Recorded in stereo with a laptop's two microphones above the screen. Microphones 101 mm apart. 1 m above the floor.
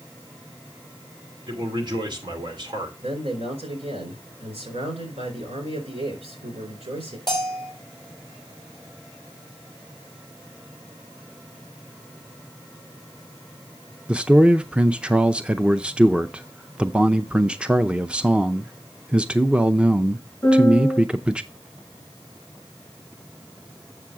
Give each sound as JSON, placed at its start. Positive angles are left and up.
{"t": 1.5, "sound": "a man speaking", "side_deg": -50, "distance_m": 2.5}
{"t": 3.0, "sound": "a man speaking", "side_deg": -85, "distance_m": 4.0}
{"t": 7.3, "sound": "a bell", "side_deg": 0, "distance_m": 3.0}
{"t": 14.1, "sound": "a man speaking", "side_deg": -10, "distance_m": 0.6}
{"t": 20.4, "sound": "a piano", "side_deg": 10, "distance_m": 3.0}